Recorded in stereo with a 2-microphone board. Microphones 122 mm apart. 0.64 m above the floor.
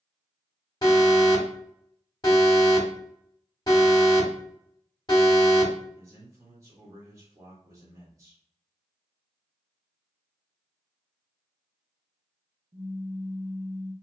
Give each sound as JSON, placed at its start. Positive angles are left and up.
{"t": 0.8, "sound": "an alarm", "side_deg": 35, "distance_m": 0.9}
{"t": 6.0, "sound": "a man speaking", "side_deg": -25, "distance_m": 1.1}
{"t": 12.7, "sound": "a pop", "side_deg": -55, "distance_m": 0.8}